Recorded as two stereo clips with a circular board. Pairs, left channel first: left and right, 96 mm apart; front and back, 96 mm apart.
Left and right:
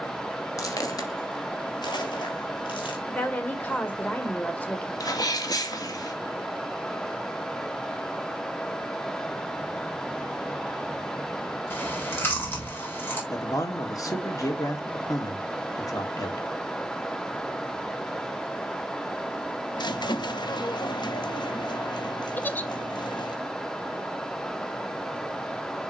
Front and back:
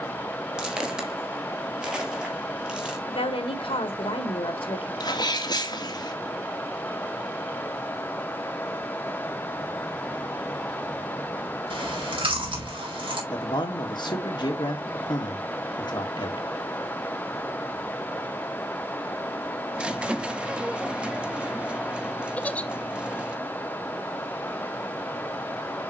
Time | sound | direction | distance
0.6 | footsteps | 105° left | 1.9 m
3.1 | a woman speaking | 15° left | 1.7 m
5.0 | a sneeze | 40° left | 2 m
11.7 | chewing | 155° left | 3.5 m
13.3 | a man speaking | 40° left | 2.0 m
19.8 | a squeak | 105° left | 0.9 m
22.4 | a giggle | 55° left | 0.7 m